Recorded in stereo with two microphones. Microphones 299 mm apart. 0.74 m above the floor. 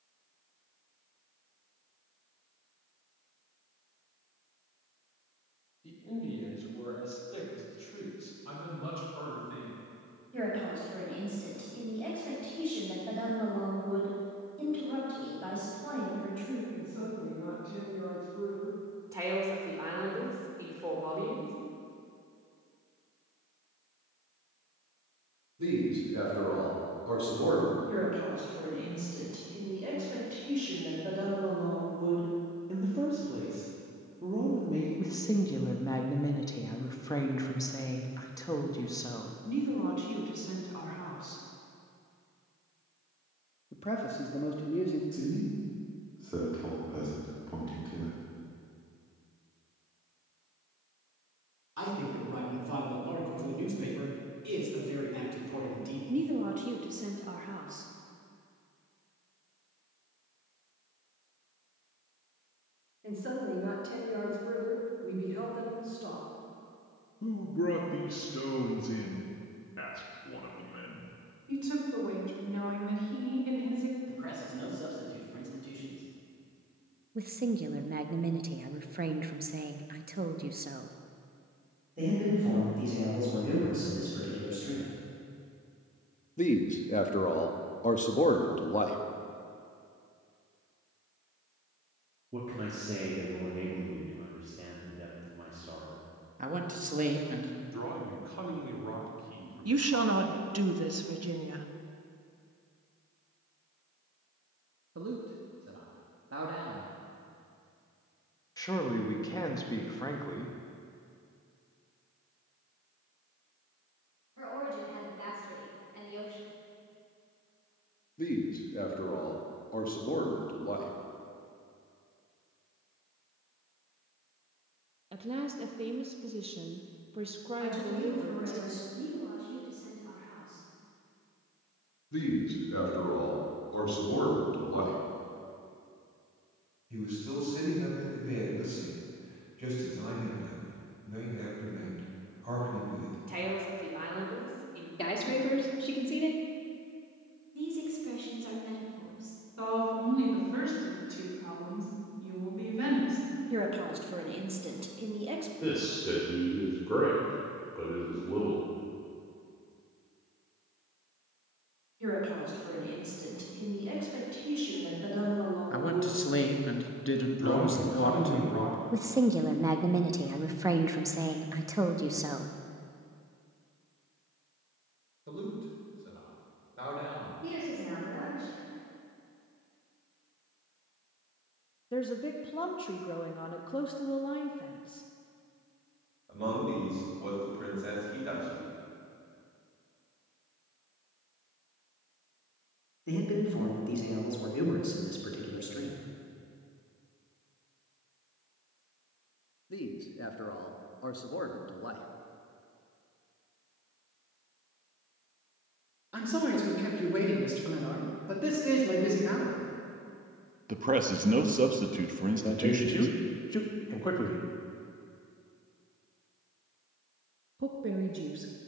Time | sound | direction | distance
5.8 | a man speaking | 20° left (ahead or behind) | 2 m
8.4 | a man speaking | 60° right (ahead or behind) | 3 m
10.3 | a woman speaking | 25° right (ahead or behind) | 3 m
16.7 | a woman speaking | 75° right (ahead or behind) | 3.5 m
19.1 | a woman speaking | 10° right (ahead or behind) | 2.5 m
25.6 | a man speaking | 65° right (ahead or behind) | 3 m
27.9 | a woman speaking | 25° right (ahead or behind) | 2.5 m
32.7 | a woman speaking | 20° right (ahead or behind) | 1.3 m
35.0 | a woman speaking | 10° left (ahead or behind) | 0.7 m
39.4 | a woman speaking | 75° right (ahead or behind) | 2 m
43.7 | a man speaking | 20° left (ahead or behind) | 0.7 m
45.1 | a man speaking | 10° right (ahead or behind) | 1.9 m
51.8 | a man speaking | 65° right (ahead or behind) | 2.5 m
56.1 | a woman speaking | 25° right (ahead or behind) | 1.0 m
63.0 | a woman speaking | 40° right (ahead or behind) | 2.5 m
67.2 | a man speaking | 45° left (ahead or behind) | 0.8 m
71.5 | a woman speaking | 70° right (ahead or behind) | 2.5 m
74.1 | a man speaking | 50° right (ahead or behind) | 3 m
77.2 | a woman speaking | 30° right (ahead or behind) | 0.5 m
82.0 | a man speaking | 30° right (ahead or behind) | 3.5 m
86.4 | a man speaking | 25° left (ahead or behind) | 0.6 m
92.3 | a man speaking | 25° right (ahead or behind) | 1.2 m
96.4 | a man speaking | 25° right (ahead or behind) | 0.8 m
97.7 | a man speaking | 65° right (ahead or behind) | 1.4 m
99.7 | a woman speaking | 55° right (ahead or behind) | 0.7 m
105.0 | a man speaking | 50° right (ahead or behind) | 0.9 m
108.6 | a man speaking | 10° left (ahead or behind) | 0.8 m
114.4 | a woman speaking | 80° right | 4 m
118.2 | a man speaking | 30° left (ahead or behind) | 1.0 m
125.1 | a woman speaking | 20° right (ahead or behind) | 0.6 m
127.6 | a woman speaking | 70° right (ahead or behind) | 3.5 m
128.9 | a woman speaking | 70° right (ahead or behind) | 4 m
132.1 | a man speaking | 65° left (ahead or behind) | 1.7 m
136.9 | a man speaking | 25° right (ahead or behind) | 4 m
143.3 | a woman speaking | 30° right (ahead or behind) | 2 m
145.0 | a man speaking | 15° left (ahead or behind) | 1.4 m
147.5 | a woman speaking | 55° right (ahead or behind) | 2 m
149.6 | a woman speaking | 60° right (ahead or behind) | 3 m
153.5 | a woman speaking | 20° right (ahead or behind) | 1.0 m
155.6 | a man speaking | centre (ahead or behind) | 2 m
162.0 | a woman speaking | 70° right (ahead or behind) | 3 m
165.7 | a man speaking | 45° left (ahead or behind) | 0.8 m
167.4 | a man speaking | 40° left (ahead or behind) | 1.6 m
168.9 | a woman speaking | 10° right (ahead or behind) | 0.6 m
175.3 | a man speaking | 40° right (ahead or behind) | 2.5 m
177.4 | a woman speaking | 65° right (ahead or behind) | 1.7 m
181.9 | a woman speaking | 15° left (ahead or behind) | 0.5 m
186.3 | a man speaking | 35° right (ahead or behind) | 4 m
193.1 | a man speaking | 70° left (ahead or behind) | 1.7 m
199.7 | a man speaking | 50° left (ahead or behind) | 0.7 m
206.1 | a man speaking | 5° right (ahead or behind) | 2 m
210.7 | a man speaking | 25° right (ahead or behind) | 0.6 m
212.3 | a man speaking | 15° left (ahead or behind) | 0.9 m
217.6 | a woman speaking | 40° right (ahead or behind) | 0.6 m